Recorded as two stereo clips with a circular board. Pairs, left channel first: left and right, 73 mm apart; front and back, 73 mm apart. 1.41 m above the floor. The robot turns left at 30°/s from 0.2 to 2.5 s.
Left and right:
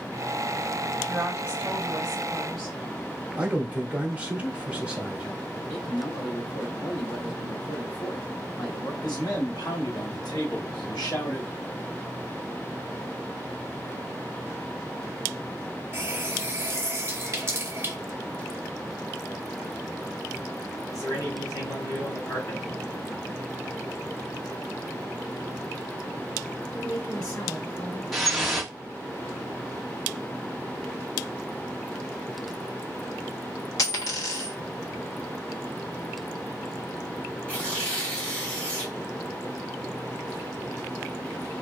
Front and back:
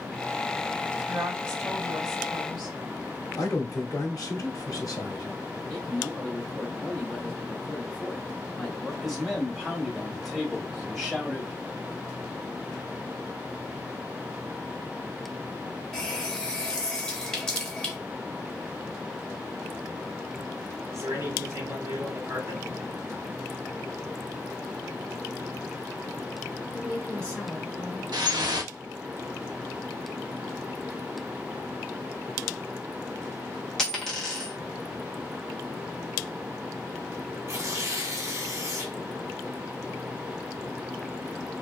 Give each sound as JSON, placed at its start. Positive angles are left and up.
{"t": 1.1, "sound": "a woman speaking", "azimuth_deg": -140, "distance_m": 1.2}
{"t": 3.4, "sound": "a man speaking", "azimuth_deg": -20, "distance_m": 0.7}
{"t": 5.7, "sound": "a man speaking", "azimuth_deg": 85, "distance_m": 0.8}
{"t": 9.0, "sound": "a man speaking", "azimuth_deg": 90, "distance_m": 1.6}
{"t": 15.9, "sound": "a running tap", "azimuth_deg": -70, "distance_m": 0.6}
{"t": 20.9, "sound": "a man speaking", "azimuth_deg": 130, "distance_m": 1.3}
{"t": 26.7, "sound": "a woman speaking", "azimuth_deg": 75, "distance_m": 1.5}
{"t": 28.1, "sound": "dripping", "azimuth_deg": -175, "distance_m": 0.7}
{"t": 33.8, "sound": "a dropped coin", "azimuth_deg": 80, "distance_m": 1.1}
{"t": 37.5, "sound": "tearing paper", "azimuth_deg": 160, "distance_m": 1.5}